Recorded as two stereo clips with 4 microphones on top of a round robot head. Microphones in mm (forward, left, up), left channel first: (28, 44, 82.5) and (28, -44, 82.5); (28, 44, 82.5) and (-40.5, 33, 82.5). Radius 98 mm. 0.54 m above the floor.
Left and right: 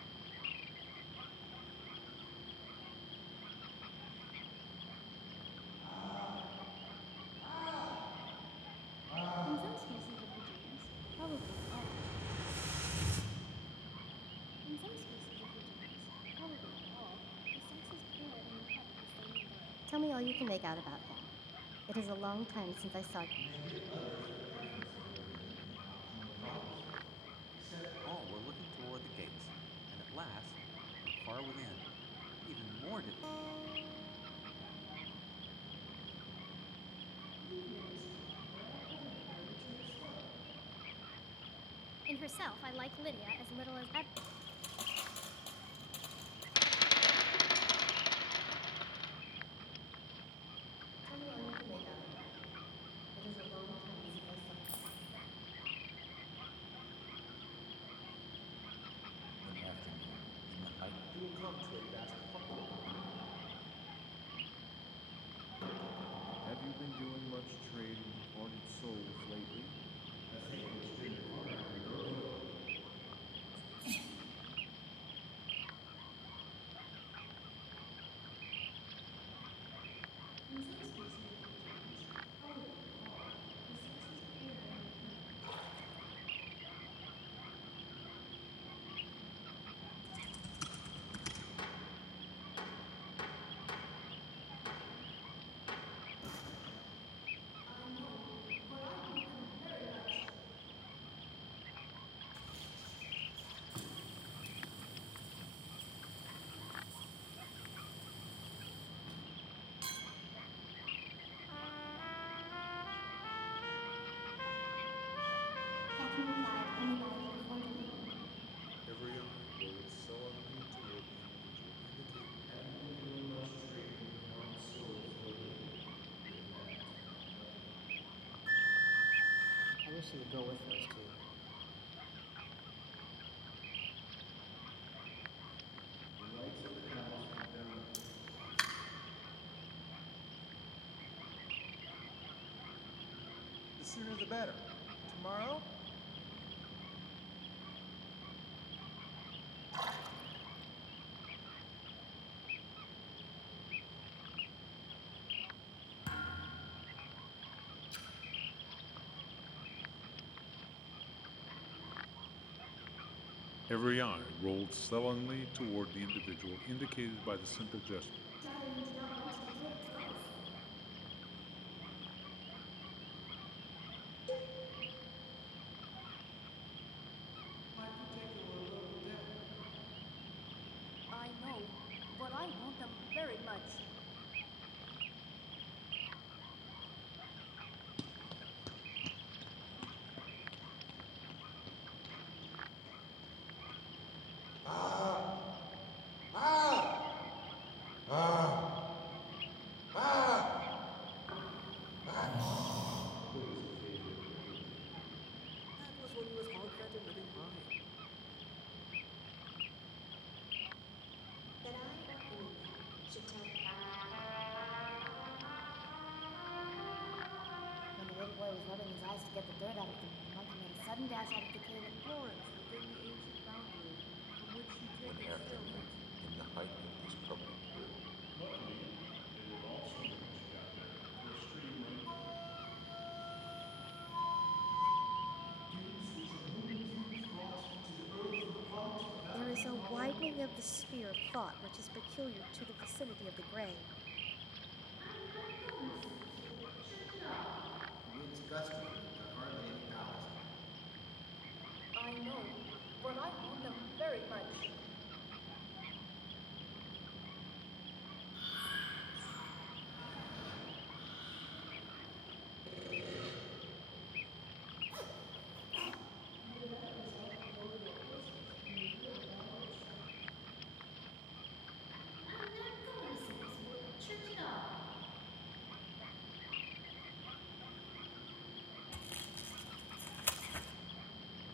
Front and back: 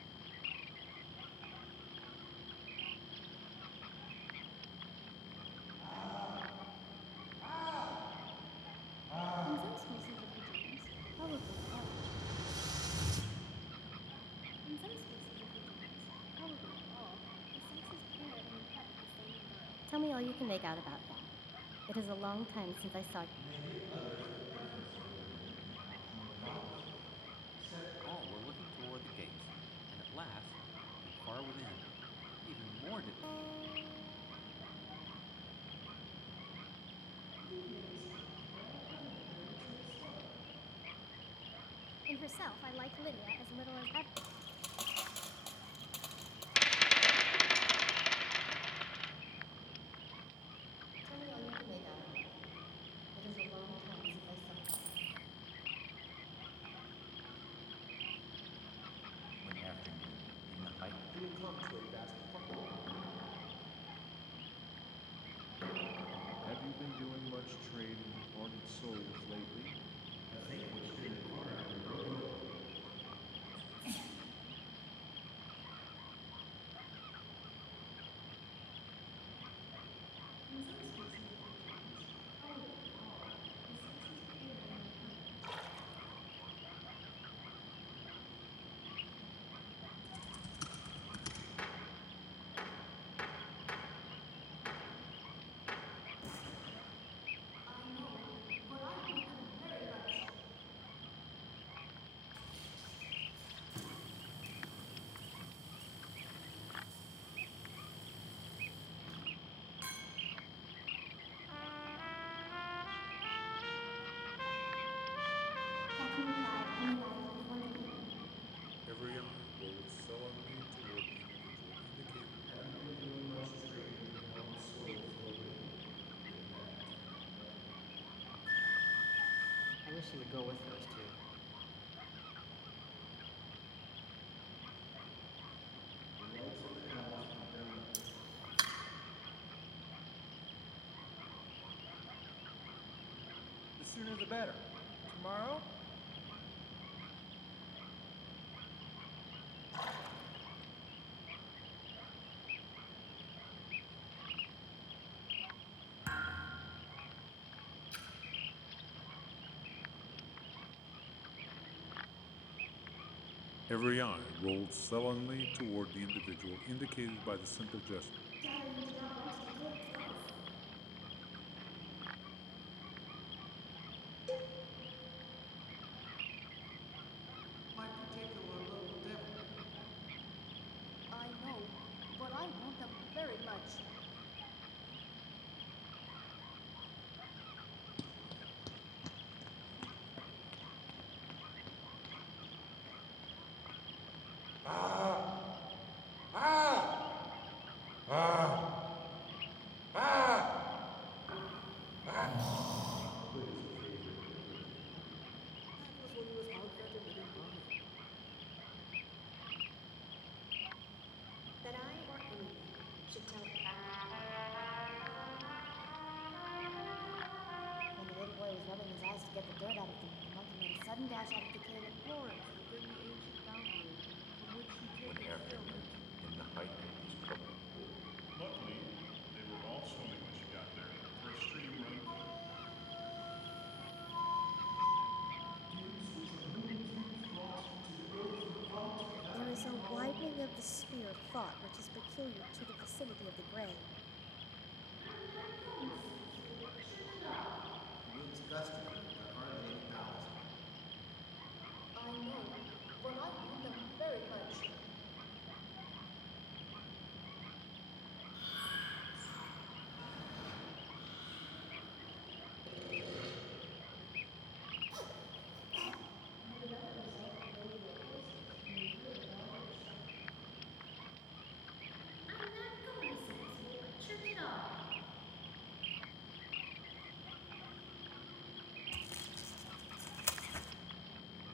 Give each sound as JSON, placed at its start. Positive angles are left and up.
{"t": 5.8, "sound": "a scream", "azimuth_deg": 90, "distance_m": 5.0}
{"t": 9.4, "sound": "a woman speaking", "azimuth_deg": -170, "distance_m": 1.0}
{"t": 10.8, "sound": "an explosion", "azimuth_deg": -155, "distance_m": 1.9}
{"t": 14.7, "sound": "a woman speaking", "azimuth_deg": -110, "distance_m": 1.9}
{"t": 19.9, "sound": "a woman speaking", "azimuth_deg": -125, "distance_m": 0.7}
{"t": 23.4, "sound": "a man speaking", "azimuth_deg": -175, "distance_m": 5.5}
{"t": 28.0, "sound": "a man speaking", "azimuth_deg": -45, "distance_m": 1.2}
{"t": 33.2, "sound": "a guitar", "azimuth_deg": -15, "distance_m": 0.8}
{"t": 37.4, "sound": "a woman speaking", "azimuth_deg": -155, "distance_m": 9.0}
{"t": 42.1, "sound": "a woman speaking", "azimuth_deg": 0, "distance_m": 0.8}
{"t": 44.2, "sound": "a dropped coin", "azimuth_deg": 105, "distance_m": 2.5}
{"t": 46.6, "sound": "a rattle", "azimuth_deg": 90, "distance_m": 1.2}
{"t": 51.0, "sound": "a woman speaking", "azimuth_deg": 155, "distance_m": 4.0}
{"t": 54.6, "sound": "a dropped coin", "azimuth_deg": 170, "distance_m": 1.7}
{"t": 59.4, "sound": "a man speaking", "azimuth_deg": -90, "distance_m": 2.5}
{"t": 61.1, "sound": "a man speaking", "azimuth_deg": -135, "distance_m": 3.0}
{"t": 62.5, "sound": "knocking", "azimuth_deg": 85, "distance_m": 6.0}
{"t": 66.5, "sound": "a man speaking", "azimuth_deg": 70, "distance_m": 1.2}
{"t": 70.3, "sound": "a man speaking", "azimuth_deg": 120, "distance_m": 4.5}
{"t": 73.5, "sound": "a sneeze", "azimuth_deg": -105, "distance_m": 3.5}
{"t": 80.5, "sound": "a woman speaking", "azimuth_deg": 75, "distance_m": 6.5}
{"t": 85.4, "sound": "a splash", "azimuth_deg": 105, "distance_m": 2.5}
{"t": 90.0, "sound": "typing on a keyboard", "azimuth_deg": 40, "distance_m": 3.0}
{"t": 91.6, "sound": "a gunshot", "azimuth_deg": 80, "distance_m": 2.5}
{"t": 96.2, "sound": "an explosion", "azimuth_deg": 55, "distance_m": 0.6}
{"t": 97.7, "sound": "a woman speaking", "azimuth_deg": 125, "distance_m": 6.5}
{"t": 102.3, "sound": "sawing", "azimuth_deg": -150, "distance_m": 9.5}
{"t": 103.7, "sound": "a running tap", "azimuth_deg": -130, "distance_m": 3.0}
{"t": 109.8, "sound": "a clink", "azimuth_deg": -105, "distance_m": 1.1}
{"t": 111.5, "sound": "a trumpet", "azimuth_deg": 95, "distance_m": 1.1}
{"t": 116.0, "sound": "a woman speaking", "azimuth_deg": -135, "distance_m": 5.5}
{"t": 118.9, "sound": "a man speaking", "azimuth_deg": 135, "distance_m": 2.0}
{"t": 122.5, "sound": "a man speaking", "azimuth_deg": 60, "distance_m": 9.5}
{"t": 128.5, "sound": "a flute", "azimuth_deg": -35, "distance_m": 0.8}
{"t": 129.8, "sound": "a man speaking", "azimuth_deg": -70, "distance_m": 1.8}
{"t": 136.2, "sound": "a man speaking", "azimuth_deg": 50, "distance_m": 8.0}
{"t": 137.9, "sound": "a pop", "azimuth_deg": 175, "distance_m": 1.1}
{"t": 143.8, "sound": "a woman speaking", "azimuth_deg": 55, "distance_m": 1.1}
{"t": 149.7, "sound": "a splash", "azimuth_deg": -40, "distance_m": 1.9}
{"t": 156.1, "sound": "a thud", "azimuth_deg": 135, "distance_m": 1.0}
{"t": 157.9, "sound": "a splash", "azimuth_deg": 80, "distance_m": 3.5}
{"t": 163.7, "sound": "a man speaking", "azimuth_deg": 25, "distance_m": 0.7}
{"t": 168.4, "sound": "a woman speaking", "azimuth_deg": -155, "distance_m": 7.5}
{"t": 174.3, "sound": "a cowbell", "azimuth_deg": 110, "distance_m": 3.0}
{"t": 177.7, "sound": "a woman speaking", "azimuth_deg": 105, "distance_m": 5.5}
{"t": 181.1, "sound": "a woman speaking", "azimuth_deg": 30, "distance_m": 1.6}
{"t": 188.0, "sound": "running footsteps", "azimuth_deg": -10, "distance_m": 0.8}
{"t": 194.7, "sound": "a scream", "azimuth_deg": 125, "distance_m": 2.5}
{"t": 201.3, "sound": "snoring", "azimuth_deg": -170, "distance_m": 9.0}
{"t": 203.1, "sound": "a man speaking", "azimuth_deg": 65, "distance_m": 7.0}
{"t": 205.8, "sound": "a man speaking", "azimuth_deg": -5, "distance_m": 2.0}
{"t": 211.6, "sound": "a woman speaking", "azimuth_deg": 120, "distance_m": 3.0}
{"t": 213.6, "sound": "a trumpet", "azimuth_deg": 80, "distance_m": 5.0}
{"t": 218.0, "sound": "a woman speaking", "azimuth_deg": 40, "distance_m": 1.6}
{"t": 222.0, "sound": "a woman speaking", "azimuth_deg": -130, "distance_m": 1.1}
{"t": 225.0, "sound": "a man speaking", "azimuth_deg": -60, "distance_m": 2.0}
{"t": 228.4, "sound": "a man speaking", "azimuth_deg": 100, "distance_m": 3.0}
{"t": 232.1, "sound": "a flute", "azimuth_deg": 45, "distance_m": 4.5}
{"t": 235.7, "sound": "a man speaking", "azimuth_deg": -170, "distance_m": 7.5}
{"t": 239.3, "sound": "a woman speaking", "azimuth_deg": -10, "distance_m": 0.8}
{"t": 245.0, "sound": "a woman speaking", "azimuth_deg": -165, "distance_m": 9.0}
{"t": 248.1, "sound": "a man speaking", "azimuth_deg": 45, "distance_m": 5.5}
{"t": 251.9, "sound": "a woman speaking", "azimuth_deg": -15, "distance_m": 2.5}
{"t": 258.3, "sound": "breathing", "azimuth_deg": 50, "distance_m": 6.5}
{"t": 262.6, "sound": "sawing", "azimuth_deg": -160, "distance_m": 4.5}
{"t": 264.9, "sound": "a zipper", "azimuth_deg": -160, "distance_m": 2.5}
{"t": 266.4, "sound": "a woman speaking", "azimuth_deg": -100, "distance_m": 4.5}
{"t": 272.3, "sound": "a woman speaking", "azimuth_deg": 80, "distance_m": 7.0}
{"t": 278.9, "sound": "sawing", "azimuth_deg": 35, "distance_m": 1.4}